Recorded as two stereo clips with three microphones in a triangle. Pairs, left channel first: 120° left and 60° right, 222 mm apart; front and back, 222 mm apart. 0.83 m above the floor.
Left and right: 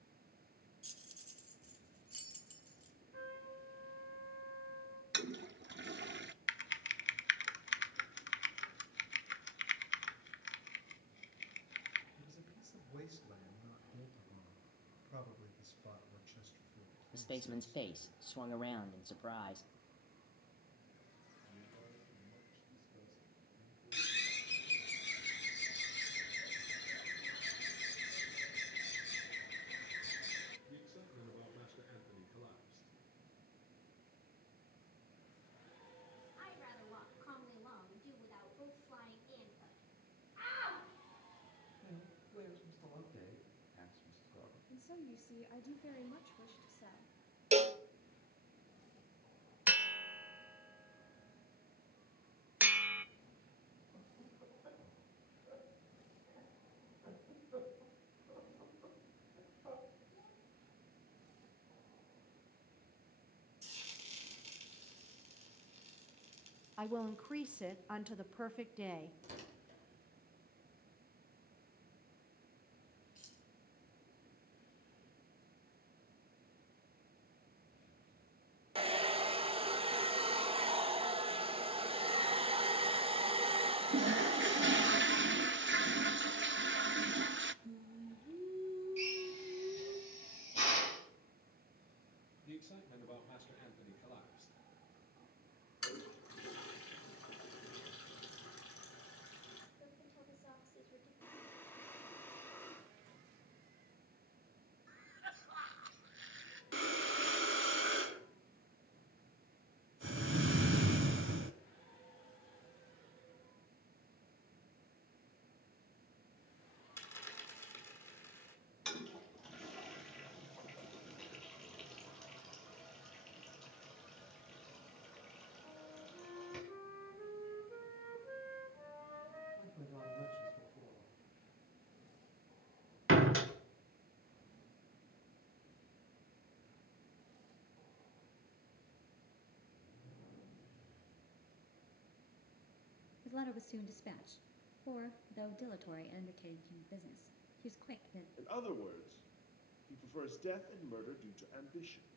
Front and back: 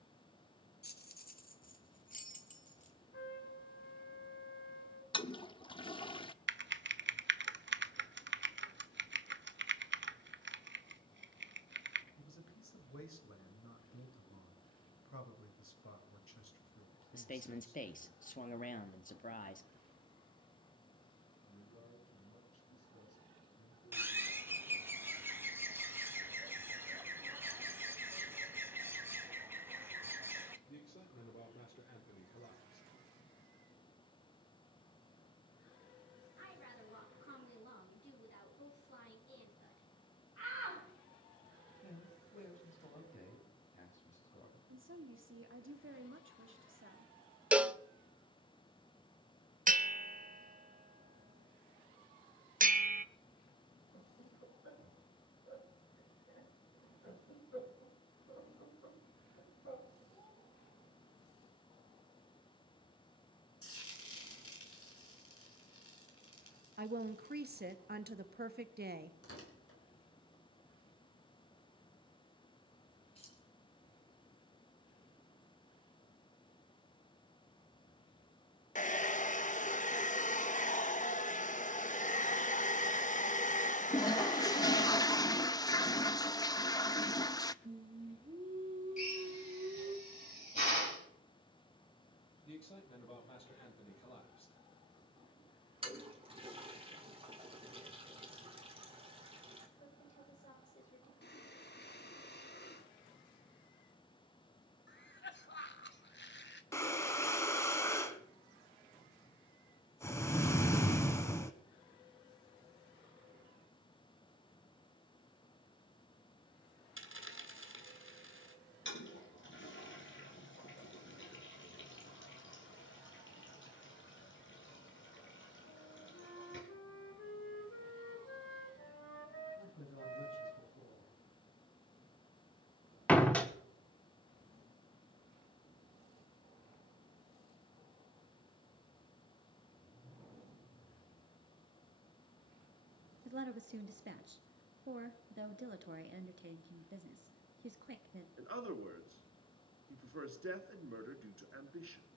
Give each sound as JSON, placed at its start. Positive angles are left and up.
{"t": 0.8, "sound": "keys jangling", "azimuth_deg": -45, "distance_m": 1.1}
{"t": 3.1, "sound": "a trumpet", "azimuth_deg": -35, "distance_m": 2.5}
{"t": 5.1, "sound": "a toilet flushing", "azimuth_deg": -65, "distance_m": 0.5}
{"t": 6.5, "sound": "typing on a keyboard", "azimuth_deg": 150, "distance_m": 0.5}
{"t": 12.2, "sound": "a man speaking", "azimuth_deg": -20, "distance_m": 3.5}
{"t": 17.1, "sound": "a man speaking", "azimuth_deg": 50, "distance_m": 1.2}
{"t": 21.5, "sound": "a man speaking", "azimuth_deg": -10, "distance_m": 5.5}
{"t": 23.9, "sound": "a bird", "azimuth_deg": 100, "distance_m": 0.6}
{"t": 30.7, "sound": "a man speaking", "azimuth_deg": -40, "distance_m": 3.0}
{"t": 36.4, "sound": "a woman speaking", "azimuth_deg": 40, "distance_m": 8.0}
{"t": 40.4, "sound": "a shout", "azimuth_deg": 15, "distance_m": 5.0}
{"t": 41.8, "sound": "a man speaking", "azimuth_deg": 55, "distance_m": 4.5}
{"t": 44.7, "sound": "a woman speaking", "azimuth_deg": 160, "distance_m": 2.0}
{"t": 47.5, "sound": "a cowbell", "azimuth_deg": -100, "distance_m": 0.6}
{"t": 49.7, "sound": "a bell", "azimuth_deg": -140, "distance_m": 0.7}
{"t": 53.9, "sound": "laughter", "azimuth_deg": 20, "distance_m": 8.5}
{"t": 60.1, "sound": "a child speaking", "azimuth_deg": 70, "distance_m": 5.5}
{"t": 63.6, "sound": "frying", "azimuth_deg": 0, "distance_m": 3.5}
{"t": 66.8, "sound": "a woman speaking", "azimuth_deg": -145, "distance_m": 1.2}
{"t": 69.2, "sound": "tearing paper", "azimuth_deg": -5, "distance_m": 4.5}
{"t": 73.2, "sound": "keys jangling", "azimuth_deg": 65, "distance_m": 5.0}
{"t": 78.8, "sound": "a hair dryer", "azimuth_deg": -15, "distance_m": 0.8}
{"t": 83.9, "sound": "a toilet flushing", "azimuth_deg": -75, "distance_m": 0.5}
{"t": 87.6, "sound": "singing", "azimuth_deg": -125, "distance_m": 1.7}
{"t": 89.0, "sound": "a drill", "azimuth_deg": 55, "distance_m": 9.0}
{"t": 92.4, "sound": "a man speaking", "azimuth_deg": 65, "distance_m": 5.5}
{"t": 95.8, "sound": "a toilet flushing", "azimuth_deg": 115, "distance_m": 2.5}
{"t": 99.8, "sound": "a woman speaking", "azimuth_deg": 55, "distance_m": 4.5}
{"t": 101.2, "sound": "breathing", "azimuth_deg": 40, "distance_m": 1.4}
{"t": 104.9, "sound": "a cough", "azimuth_deg": -35, "distance_m": 1.1}
{"t": 106.7, "sound": "breathing", "azimuth_deg": -80, "distance_m": 1.4}
{"t": 117.0, "sound": "a dropped coin", "azimuth_deg": -160, "distance_m": 1.8}
{"t": 118.8, "sound": "a toilet flushing", "azimuth_deg": 35, "distance_m": 4.0}
{"t": 125.6, "sound": "a flute", "azimuth_deg": 25, "distance_m": 4.5}
{"t": 129.6, "sound": "a man speaking", "azimuth_deg": 20, "distance_m": 8.0}
{"t": 133.1, "sound": "a door slam", "azimuth_deg": -85, "distance_m": 1.5}
{"t": 139.5, "sound": "a whoosh", "azimuth_deg": 95, "distance_m": 3.0}
{"t": 143.2, "sound": "a woman speaking", "azimuth_deg": 155, "distance_m": 1.4}
{"t": 148.4, "sound": "a man speaking", "azimuth_deg": 180, "distance_m": 1.7}